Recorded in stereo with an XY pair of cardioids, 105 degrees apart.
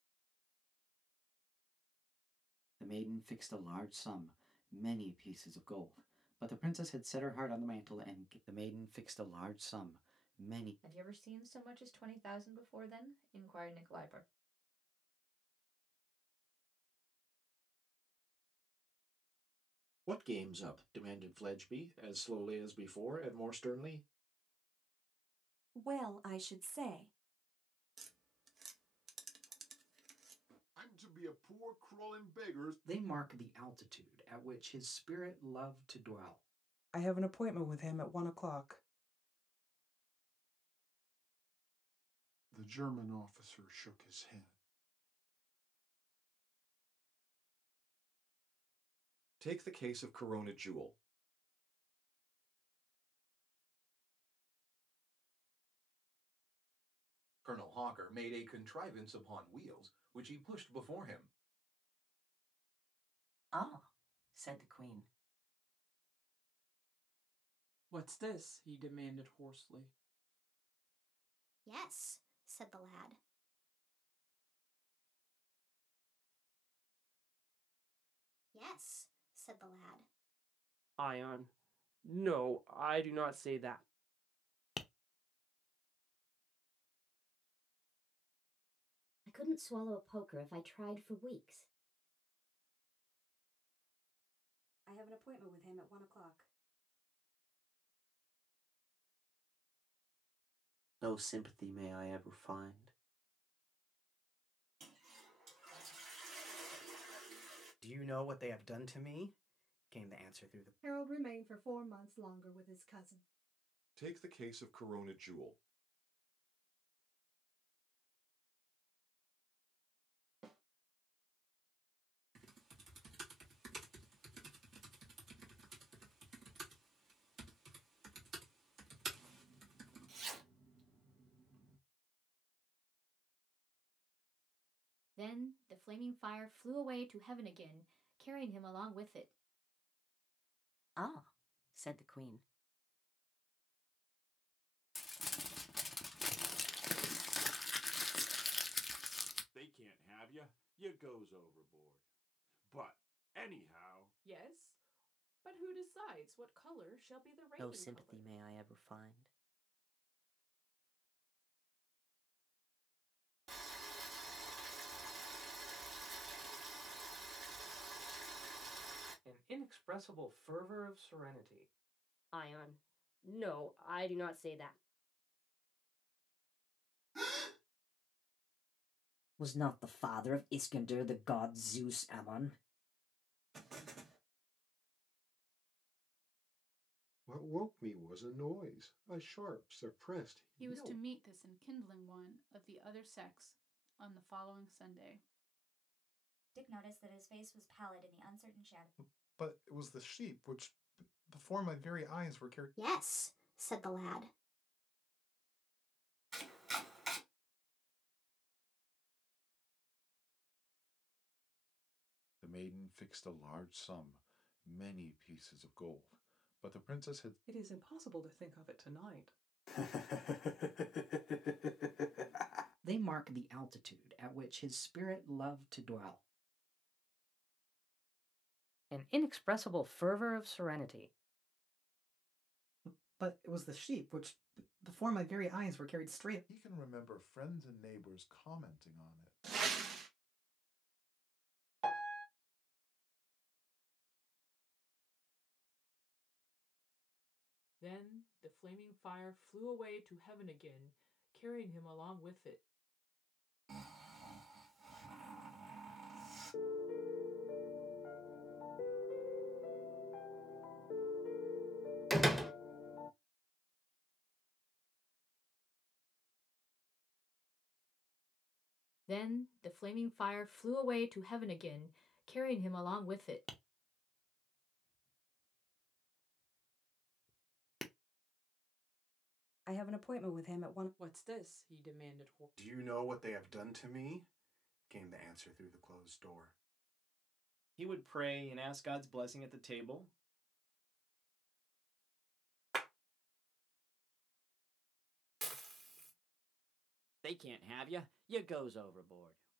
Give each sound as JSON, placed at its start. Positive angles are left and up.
{"t": 2.8, "sound": "a man speaking", "azimuth_deg": -10, "distance_m": 1.4}
{"t": 8.5, "sound": "a man speaking", "azimuth_deg": -40, "distance_m": 0.7}
{"t": 10.8, "sound": "a woman speaking", "azimuth_deg": -50, "distance_m": 1.7}
{"t": 20.1, "sound": "a man speaking", "azimuth_deg": -30, "distance_m": 1.3}
{"t": 25.8, "sound": "a woman speaking", "azimuth_deg": -45, "distance_m": 1.1}
{"t": 28.0, "sound": "tapping", "azimuth_deg": -50, "distance_m": 0.7}
{"t": 30.8, "sound": "a man speaking", "azimuth_deg": -65, "distance_m": 1.9}
{"t": 32.9, "sound": "a man speaking", "azimuth_deg": -60, "distance_m": 1.6}
{"t": 36.9, "sound": "a woman speaking", "azimuth_deg": 15, "distance_m": 0.8}
{"t": 42.5, "sound": "a man speaking", "azimuth_deg": -65, "distance_m": 1.5}
{"t": 49.4, "sound": "a man speaking", "azimuth_deg": -50, "distance_m": 1.0}
{"t": 57.5, "sound": "a man speaking", "azimuth_deg": -60, "distance_m": 1.7}
{"t": 63.5, "sound": "a woman speaking", "azimuth_deg": -50, "distance_m": 1.8}
{"t": 67.9, "sound": "a woman speaking", "azimuth_deg": -65, "distance_m": 2.0}
{"t": 71.7, "sound": "a woman speaking", "azimuth_deg": -40, "distance_m": 0.8}
{"t": 78.5, "sound": "a woman speaking", "azimuth_deg": -25, "distance_m": 1.6}
{"t": 81.0, "sound": "a man speaking", "azimuth_deg": -55, "distance_m": 0.6}
{"t": 84.8, "sound": "tapping", "azimuth_deg": 35, "distance_m": 0.6}
{"t": 89.3, "sound": "a woman speaking", "azimuth_deg": -10, "distance_m": 1.1}
{"t": 94.9, "sound": "a woman speaking", "azimuth_deg": -35, "distance_m": 1.6}
{"t": 101.0, "sound": "a man speaking", "azimuth_deg": -55, "distance_m": 1.5}
{"t": 104.8, "sound": "a toilet flushing", "azimuth_deg": -60, "distance_m": 1.6}
{"t": 107.8, "sound": "a man speaking", "azimuth_deg": 0, "distance_m": 0.9}
{"t": 110.8, "sound": "a woman speaking", "azimuth_deg": -50, "distance_m": 1.0}
{"t": 114.0, "sound": "a man speaking", "azimuth_deg": -65, "distance_m": 1.0}
{"t": 120.4, "sound": "a snare drum", "azimuth_deg": -55, "distance_m": 1.1}
{"t": 122.3, "sound": "typing on a keyboard", "azimuth_deg": -55, "distance_m": 1.5}
{"t": 129.2, "sound": "a zipper", "azimuth_deg": -65, "distance_m": 1.2}
{"t": 135.2, "sound": "a woman speaking", "azimuth_deg": -55, "distance_m": 1.2}
{"t": 141.0, "sound": "a woman speaking", "azimuth_deg": 0, "distance_m": 0.6}
{"t": 144.9, "sound": "crumpling", "azimuth_deg": 15, "distance_m": 0.5}
{"t": 149.6, "sound": "a man speaking", "azimuth_deg": -10, "distance_m": 0.8}
{"t": 154.2, "sound": "a woman speaking", "azimuth_deg": -25, "distance_m": 1.3}
{"t": 157.6, "sound": "a man speaking", "azimuth_deg": -40, "distance_m": 0.7}
{"t": 163.5, "sound": "boiling", "azimuth_deg": -55, "distance_m": 1.6}
{"t": 169.2, "sound": "a man speaking", "azimuth_deg": -55, "distance_m": 1.7}
{"t": 172.3, "sound": "a man speaking", "azimuth_deg": 15, "distance_m": 0.8}
{"t": 177.2, "sound": "a gasp", "azimuth_deg": -25, "distance_m": 1.9}
{"t": 179.4, "sound": "a man speaking", "azimuth_deg": 55, "distance_m": 0.5}
{"t": 183.5, "sound": "an explosion", "azimuth_deg": -40, "distance_m": 1.2}
{"t": 187.3, "sound": "a man speaking", "azimuth_deg": -20, "distance_m": 1.1}
{"t": 190.6, "sound": "a woman speaking", "azimuth_deg": -40, "distance_m": 1.0}
{"t": 196.6, "sound": "a woman speaking", "azimuth_deg": -45, "distance_m": 1.8}
{"t": 199.0, "sound": "a man speaking", "azimuth_deg": 50, "distance_m": 0.7}
{"t": 202.8, "sound": "a woman speaking", "azimuth_deg": 10, "distance_m": 0.7}
{"t": 206.3, "sound": "chopping", "azimuth_deg": -25, "distance_m": 2.0}
{"t": 212.4, "sound": "a man speaking", "azimuth_deg": 20, "distance_m": 0.8}
{"t": 217.5, "sound": "a woman speaking", "azimuth_deg": -50, "distance_m": 1.4}
{"t": 219.7, "sound": "laughter", "azimuth_deg": 60, "distance_m": 0.6}
{"t": 222.8, "sound": "a man speaking", "azimuth_deg": -50, "distance_m": 0.9}
{"t": 228.9, "sound": "a man speaking", "azimuth_deg": -5, "distance_m": 0.6}
{"t": 232.8, "sound": "a man speaking", "azimuth_deg": -40, "distance_m": 0.7}
{"t": 236.5, "sound": "a man speaking", "azimuth_deg": 70, "distance_m": 0.8}
{"t": 239.4, "sound": "a whoosh", "azimuth_deg": -65, "distance_m": 0.7}
{"t": 241.8, "sound": "a piano", "azimuth_deg": -70, "distance_m": 1.1}
{"t": 247.8, "sound": "a woman speaking", "azimuth_deg": 50, "distance_m": 0.7}
{"t": 253.7, "sound": "snoring", "azimuth_deg": -50, "distance_m": 1.7}
{"t": 256.5, "sound": "a piano", "azimuth_deg": 60, "distance_m": 0.7}
{"t": 262.1, "sound": "a door slam", "azimuth_deg": -15, "distance_m": 1.1}
{"t": 269.1, "sound": "a woman speaking", "azimuth_deg": 40, "distance_m": 0.7}
{"t": 273.5, "sound": "tapping", "azimuth_deg": -10, "distance_m": 0.8}
{"t": 279.7, "sound": "a woman speaking", "azimuth_deg": 15, "distance_m": 0.9}
{"t": 281.0, "sound": "a woman speaking", "azimuth_deg": -25, "distance_m": 1.1}
{"t": 282.6, "sound": "a man speaking", "azimuth_deg": -35, "distance_m": 1.5}
{"t": 287.8, "sound": "a man speaking", "azimuth_deg": -40, "distance_m": 1.0}
{"t": 292.7, "sound": "a clap", "azimuth_deg": -40, "distance_m": 1.4}
{"t": 295.4, "sound": "dishes clattering", "azimuth_deg": -40, "distance_m": 1.6}
{"t": 297.2, "sound": "a man speaking", "azimuth_deg": -60, "distance_m": 0.5}